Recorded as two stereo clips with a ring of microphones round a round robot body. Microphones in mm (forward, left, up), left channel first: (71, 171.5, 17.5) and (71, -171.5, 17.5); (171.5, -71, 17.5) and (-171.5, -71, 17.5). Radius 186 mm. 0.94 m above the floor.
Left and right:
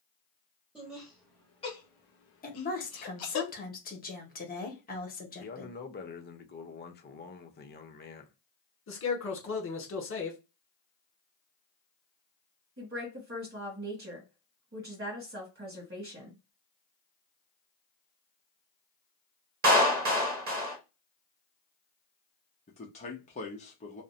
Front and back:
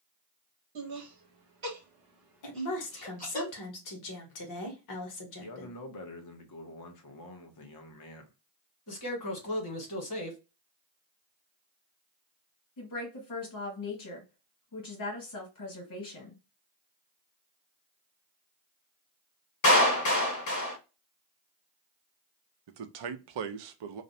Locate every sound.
0.8 s laughter: 175° right, 1.0 m; by 3.4 s 60° left, 1.0 m
2.4 s a woman speaking: 30° left, 1.1 m
5.4 s a man speaking: 30° left, 0.7 m
8.9 s a man speaking: 35° left, 1.3 m
12.8 s a woman speaking: 35° right, 1.5 m
19.6 s a clap: 40° right, 1.4 m
22.7 s a man speaking: 160° left, 0.5 m